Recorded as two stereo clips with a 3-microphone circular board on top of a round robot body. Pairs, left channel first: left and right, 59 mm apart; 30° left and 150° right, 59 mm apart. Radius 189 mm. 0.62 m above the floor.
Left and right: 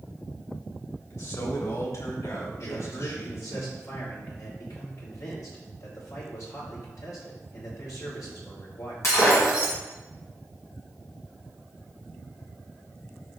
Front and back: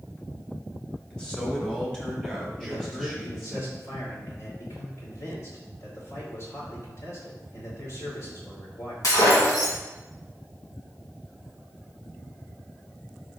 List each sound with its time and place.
1.1 s a man speaking: 105° left, 2.5 m; by 3.6 s 110° left, 6 m
2.6 s a man speaking: 65° left, 4 m
9.0 s breaking glass: 50° left, 2.5 m